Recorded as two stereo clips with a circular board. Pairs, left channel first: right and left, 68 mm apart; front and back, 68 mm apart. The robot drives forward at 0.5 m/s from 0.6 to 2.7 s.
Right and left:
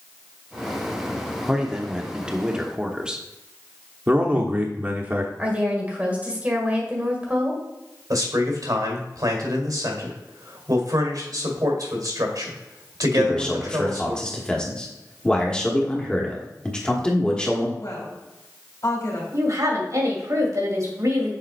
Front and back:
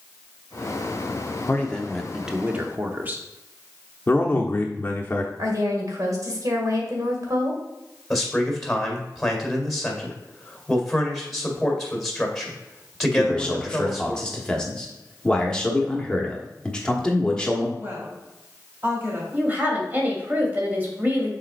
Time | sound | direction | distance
1.5 | a man speaking | 25° left | 0.7 m
4.1 | a man speaking | 40° left | 0.8 m
5.4 | a woman speaking | 155° left | 1.8 m
8.1 | a man speaking | 85° left | 2 m
13.1 | a man speaking | 50° right | 1.2 m
17.8 | a woman speaking | 120° right | 2.5 m
19.3 | a woman speaking | 120° left | 2 m